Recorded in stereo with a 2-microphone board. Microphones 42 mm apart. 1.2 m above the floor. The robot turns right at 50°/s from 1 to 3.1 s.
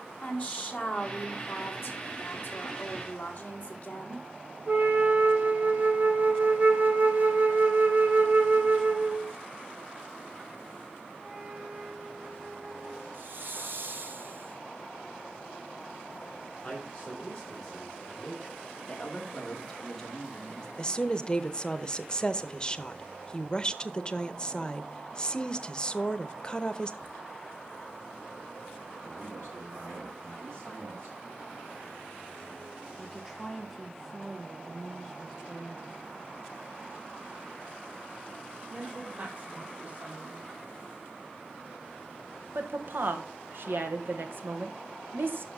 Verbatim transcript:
And shall we have to come back to our old lodgings again? As soon as David saw the success of his shot, he rushed to the giant's side, seized his sword, and cut off his... Like a triumphant fire beneath his throne. But Papa, she added the next moment, Miss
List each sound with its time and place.
0.2 s a woman speaking: 35° left, 2.5 m; by 4.3 s 140° left, 2.5 m
4.7 s a flute: 40° right (ahead or behind), 1.4 m
11.2 s a flute: 15° right (ahead or behind), 1.7 m
13.1 s a hiss: 60° right (ahead or behind), 1.8 m
16.6 s a man speaking: 10° left (ahead or behind), 5 m
18.9 s a man speaking: 15° left (ahead or behind), 2.5 m
20.8 s a woman speaking: 20° left (ahead or behind), 0.8 m
27.0 s laughter: 75° right (ahead or behind), 3.5 m
29.0 s a man speaking: 80° right, 5 m
33.0 s a woman speaking: 5° right (ahead or behind), 1.3 m
38.7 s a woman speaking: 40° right (ahead or behind), 3 m
42.5 s a woman speaking: 65° right (ahead or behind), 1.4 m